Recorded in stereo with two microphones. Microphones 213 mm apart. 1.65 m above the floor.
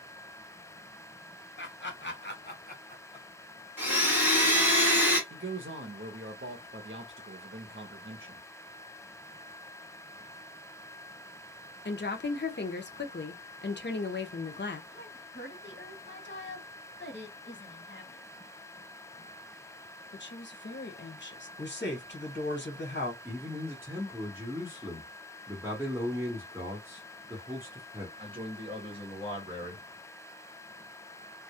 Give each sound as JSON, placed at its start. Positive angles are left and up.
{"t": 1.6, "sound": "laughter", "side_deg": 60, "distance_m": 1.0}
{"t": 3.8, "sound": "a blender", "side_deg": -10, "distance_m": 1.3}
{"t": 5.3, "sound": "a man speaking", "side_deg": -70, "distance_m": 0.6}
{"t": 11.8, "sound": "a woman speaking", "side_deg": 55, "distance_m": 0.5}
{"t": 14.9, "sound": "a woman speaking", "side_deg": 55, "distance_m": 0.8}
{"t": 20.1, "sound": "a woman speaking", "side_deg": 60, "distance_m": 0.6}
{"t": 21.6, "sound": "a man speaking", "side_deg": 55, "distance_m": 1.2}
{"t": 23.2, "sound": "a man speaking", "side_deg": -10, "distance_m": 0.8}
{"t": 28.2, "sound": "a man speaking", "side_deg": -25, "distance_m": 1.0}